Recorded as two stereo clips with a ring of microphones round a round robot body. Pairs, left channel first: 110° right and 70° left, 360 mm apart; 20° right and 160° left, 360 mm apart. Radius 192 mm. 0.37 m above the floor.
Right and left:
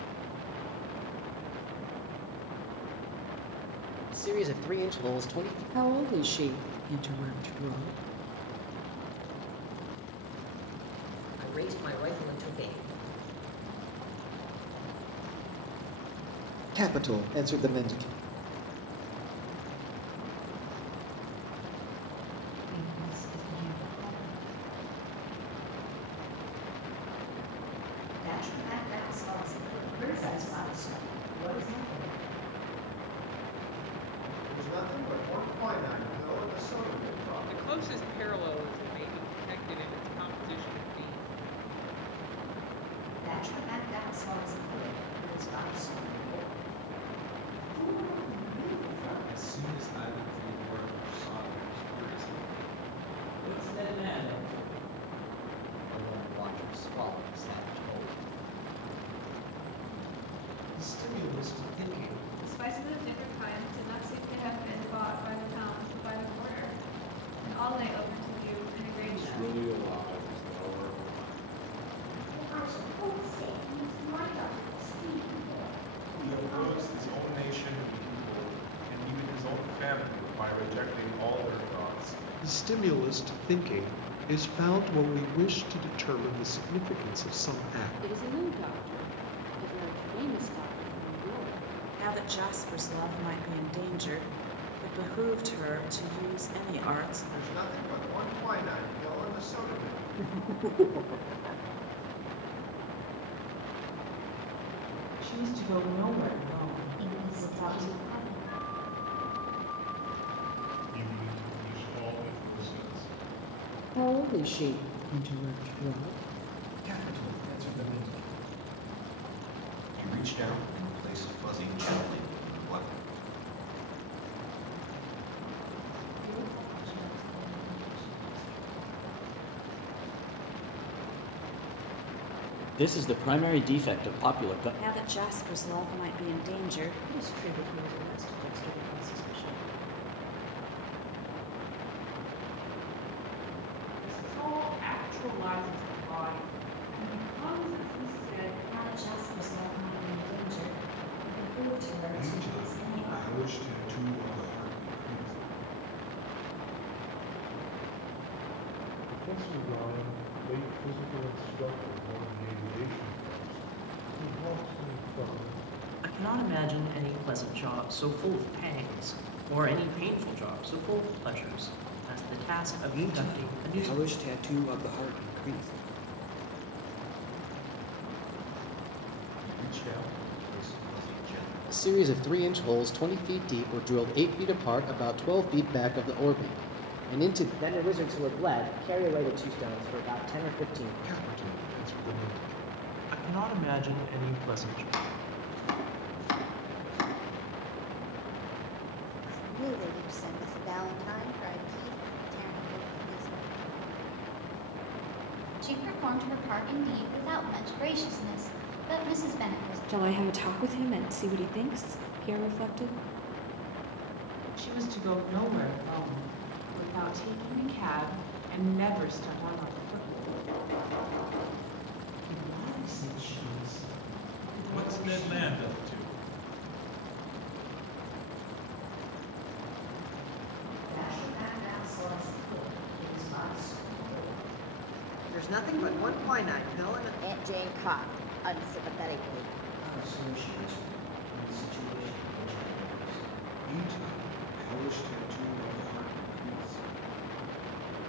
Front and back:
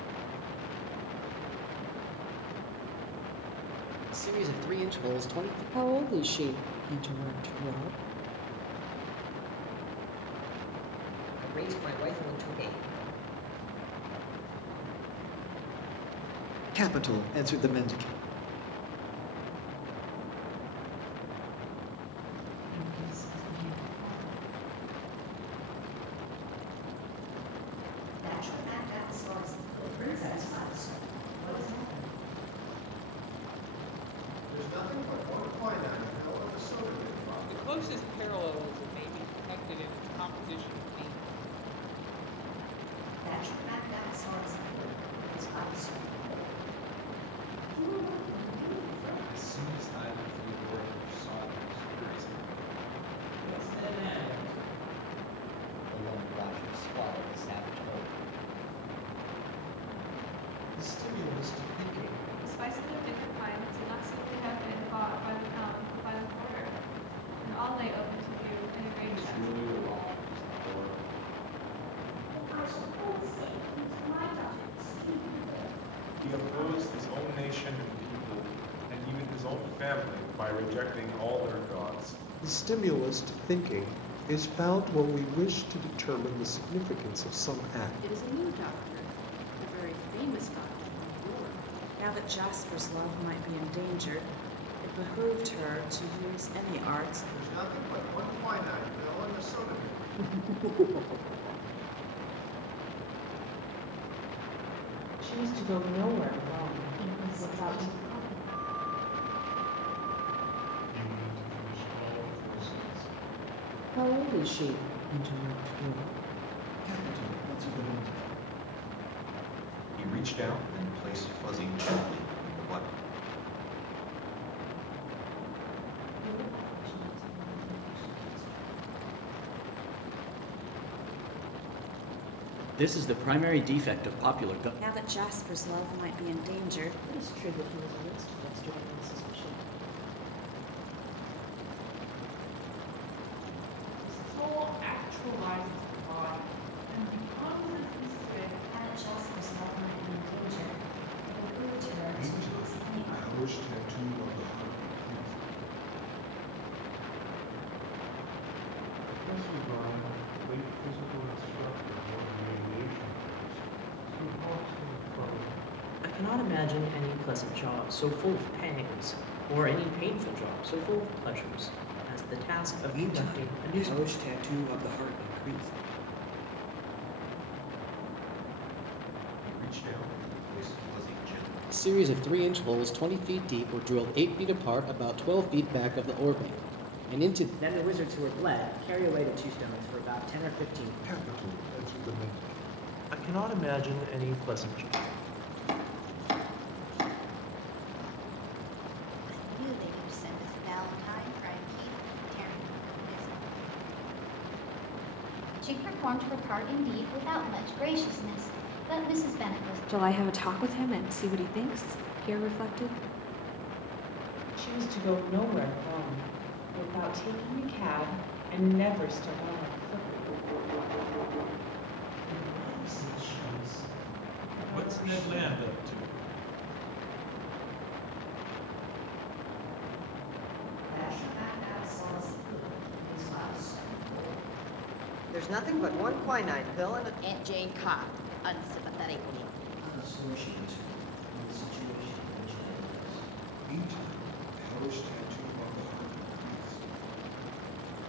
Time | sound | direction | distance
4.1 | a man speaking | 150° left | 1.4 m
5.7 | a woman speaking | 95° left | 1.0 m
11.4 | a man speaking | 75° right | 1.9 m
16.8 | a man speaking | 5° right | 1.0 m
22.6 | a woman speaking | 165° left | 4.5 m
28.2 | a woman speaking | 155° left | 7.5 m
30.0 | a man speaking | 145° left | 5 m
34.5 | a man speaking | 130° left | 8 m
37.5 | a woman speaking | 85° right | 1.0 m
43.2 | a woman speaking | 155° left | 7.5 m
49.3 | a man speaking | 155° left | 4.5 m
53.4 | a man speaking | 155° left | 7 m
55.9 | a man speaking | 90° right | 2 m
60.8 | a man speaking | 110° left | 5 m
62.4 | a woman speaking | straight behind | 4 m
69.0 | a man speaking | 160° left | 7 m
72.3 | a woman speaking | 165° left | 7 m
76.2 | a man speaking | 65° left | 3 m
82.4 | a man speaking | 100° right | 1.1 m
88.0 | a woman speaking | straight ahead | 1.4 m
92.0 | a woman speaking | 110° left | 1.3 m
97.3 | a man speaking | 170° right | 3 m
100.2 | laughter | 135° left | 0.8 m
105.2 | a woman speaking | 85° left | 2.5 m
106.9 | a woman speaking | 75° left | 3.5 m
108.5 | a flute | 135° right | 2.0 m
110.9 | a man speaking | 135° left | 5 m
114.0 | a woman speaking | 165° right | 1.1 m
116.8 | a man speaking | 85° left | 3.5 m
120.0 | a man speaking | 65° left | 3 m
121.8 | a door slam | 150° left | 7.5 m
126.2 | a woman speaking | 130° left | 6 m
132.8 | a man speaking | 175° right | 1.0 m
134.8 | a woman speaking | 160° right | 1.1 m
137.1 | a woman speaking | 95° left | 1.0 m
144.0 | a woman speaking | 150° left | 6 m
148.7 | a woman speaking | 140° left | 7 m
152.2 | a man speaking | 175° left | 5 m
159.1 | a man speaking | 175° right | 1.6 m
166.0 | a woman speaking | 35° left | 1.6 m
172.9 | a man speaking | 160° right | 1.5 m
179.4 | a man speaking | 145° left | 4.5 m
181.7 | a man speaking | 165° right | 0.8 m
187.6 | a man speaking | 140° left | 1.1 m
191.0 | a man speaking | 105° right | 1.5 m
193.1 | a woman speaking | 70° left | 1.2 m
194.9 | chopping | 135° right | 2 m
199.3 | a woman speaking | 170° left | 1.5 m
205.6 | a woman speaking | 70° left | 2.5 m
209.9 | a woman speaking | 60° left | 0.9 m
214.6 | a woman speaking | 40° left | 2.5 m
220.1 | knocking | 175° left | 5.5 m
222.3 | a man speaking | 140° left | 6.5 m
224.7 | a man speaking | 165° right | 2.5 m
230.9 | a woman speaking | 130° left | 7.5 m
235.3 | a man speaking | 115° right | 1.5 m
237.2 | a woman speaking | 10° right | 0.9 m
239.8 | a man speaking | 125° left | 6 m
243.6 | a man speaking | 155° left | 6.5 m